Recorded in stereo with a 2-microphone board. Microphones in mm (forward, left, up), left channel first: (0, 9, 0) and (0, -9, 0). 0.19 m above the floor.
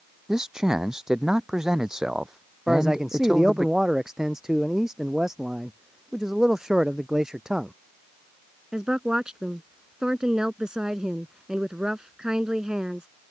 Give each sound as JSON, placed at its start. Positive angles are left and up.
{"t": 0.3, "sound": "a man speaking", "side_deg": -40}
{"t": 2.7, "sound": "a man speaking", "side_deg": -35}
{"t": 8.7, "sound": "a woman speaking", "side_deg": -50}